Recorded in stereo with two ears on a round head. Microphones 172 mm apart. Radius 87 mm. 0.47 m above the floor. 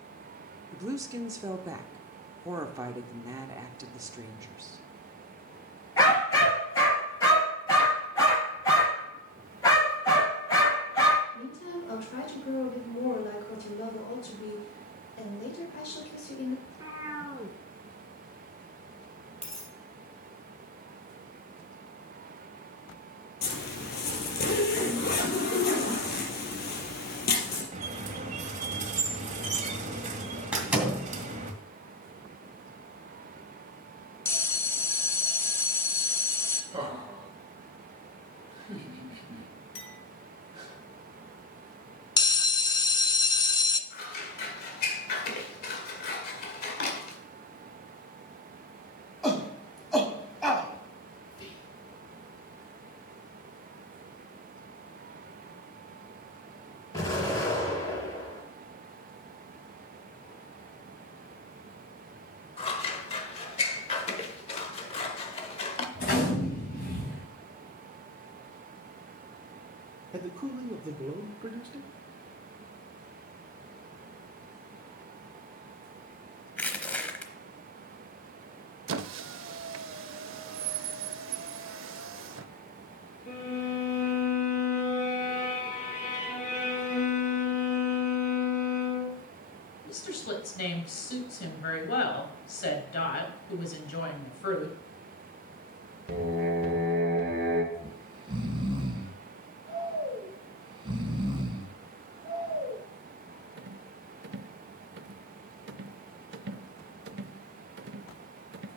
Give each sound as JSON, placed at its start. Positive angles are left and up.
{"t": 0.7, "sound": "a woman speaking", "side_deg": -20, "distance_m": 0.8}
{"t": 6.0, "sound": "a dog barking", "side_deg": 15, "distance_m": 4.0}
{"t": 11.3, "sound": "a woman speaking", "side_deg": 55, "distance_m": 1.9}
{"t": 16.6, "sound": "a cat meowing", "side_deg": -20, "distance_m": 1.4}
{"t": 19.4, "sound": "a dropped coin", "side_deg": 5, "distance_m": 3.5}
{"t": 23.4, "sound": "a zipper", "side_deg": 50, "distance_m": 2.5}
{"t": 27.7, "sound": "a squeak", "side_deg": -40, "distance_m": 1.6}
{"t": 30.5, "sound": "a door slam", "side_deg": -5, "distance_m": 2.5}
{"t": 34.2, "sound": "a bell", "side_deg": 15, "distance_m": 0.8}
{"t": 36.7, "sound": "laughter", "side_deg": -25, "distance_m": 1.9}
{"t": 39.8, "sound": "a clink", "side_deg": 75, "distance_m": 2.5}
{"t": 42.2, "sound": "a bell", "side_deg": 25, "distance_m": 0.7}
{"t": 43.9, "sound": "scissors", "side_deg": 50, "distance_m": 2.0}
{"t": 49.2, "sound": "a shout", "side_deg": 0, "distance_m": 3.5}
{"t": 51.3, "sound": "whispering", "side_deg": 25, "distance_m": 1.5}
{"t": 56.9, "sound": "an explosion", "side_deg": 20, "distance_m": 5.5}
{"t": 62.6, "sound": "scissors", "side_deg": 30, "distance_m": 1.1}
{"t": 66.0, "sound": "a gunshot", "side_deg": 50, "distance_m": 4.0}
{"t": 70.1, "sound": "a man speaking", "side_deg": -25, "distance_m": 0.9}
{"t": 76.6, "sound": "crushing", "side_deg": 10, "distance_m": 0.9}
{"t": 78.9, "sound": "a squeak", "side_deg": -70, "distance_m": 0.6}
{"t": 83.3, "sound": "a violin", "side_deg": 45, "distance_m": 2.0}
{"t": 89.8, "sound": "a woman speaking", "side_deg": 50, "distance_m": 2.5}
{"t": 96.1, "sound": "singing", "side_deg": -55, "distance_m": 2.0}
{"t": 97.7, "sound": "snoring", "side_deg": -25, "distance_m": 1.4}
{"t": 103.6, "sound": "a rattle", "side_deg": -60, "distance_m": 0.7}